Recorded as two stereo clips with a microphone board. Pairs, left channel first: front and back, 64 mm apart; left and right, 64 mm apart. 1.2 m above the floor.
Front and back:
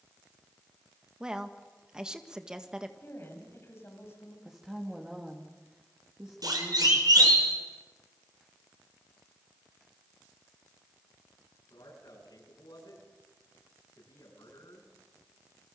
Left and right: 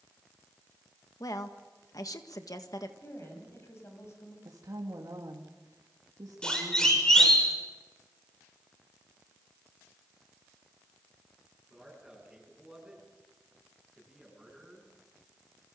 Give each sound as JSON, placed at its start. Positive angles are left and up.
{"t": 1.2, "sound": "a woman speaking", "azimuth_deg": 105, "distance_m": 1.7}
{"t": 3.0, "sound": "a woman speaking", "azimuth_deg": 50, "distance_m": 6.5}
{"t": 4.5, "sound": "a woman speaking", "azimuth_deg": -100, "distance_m": 2.0}
{"t": 6.4, "sound": "a siren", "azimuth_deg": 165, "distance_m": 6.5}
{"t": 11.7, "sound": "a man speaking", "azimuth_deg": -5, "distance_m": 10.0}